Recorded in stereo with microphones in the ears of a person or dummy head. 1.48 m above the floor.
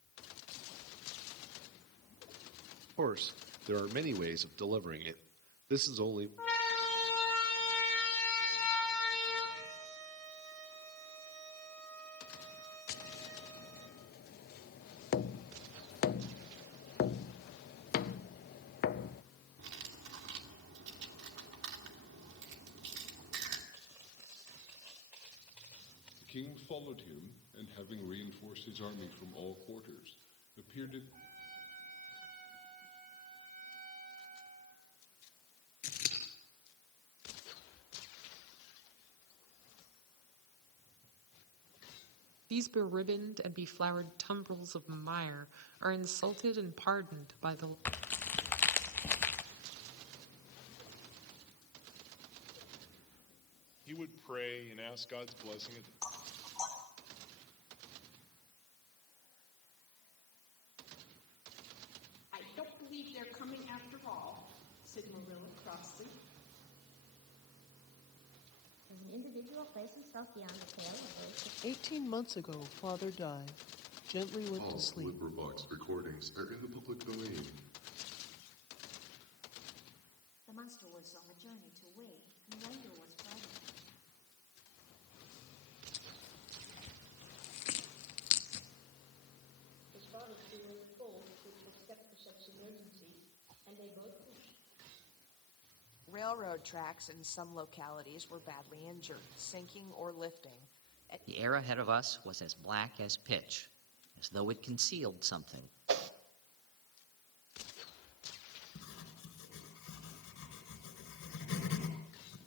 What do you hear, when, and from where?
3.0 s a man speaking: 50° right (ahead or behind), 0.6 m
6.4 s a siren: 10° left (ahead or behind), 7.5 m; by 9.4 s 5° left (ahead or behind), 9.5 m
9.5 s a violin: 70° right (ahead or behind), 3.5 m
12.9 s tapping: 45° left (ahead or behind), 0.6 m
19.6 s cutlery clinking: 65° right (ahead or behind), 2.5 m
23.7 s footsteps: 15° right (ahead or behind), 5.5 m; by 26.1 s 5° right (ahead or behind), 4 m
26.2 s a man speaking: 35° left (ahead or behind), 1.4 m
31.1 s a trumpet: 40° right (ahead or behind), 3.5 m
35.8 s scissors: 45° left (ahead or behind), 4.5 m
42.5 s a woman speaking: 90° right, 0.6 m
47.9 s tearing paper: 10° left (ahead or behind), 0.8 m
53.9 s a man speaking: 5° left (ahead or behind), 1.3 m
56.0 s knocking: 5° left (ahead or behind), 4 m
62.3 s a woman speaking: 45° left (ahead or behind), 4.5 m
68.9 s a woman speaking: 60° right (ahead or behind), 1.4 m
71.6 s a woman speaking: 20° left (ahead or behind), 0.6 m
74.6 s a man speaking: 80° right, 3.5 m
80.5 s a woman speaking: 20° left (ahead or behind), 2.5 m
85.9 s tearing paper: 35° left (ahead or behind), 1.3 m
89.9 s a woman speaking: 30° right (ahead or behind), 5.5 m
96.1 s a woman speaking: 25° left (ahead or behind), 0.9 m
101.3 s a man speaking: 75° right (ahead or behind), 0.6 m
105.9 s a whoosh: 65° right (ahead or behind), 0.7 m
108.8 s writing: 70° left (ahead or behind), 4 m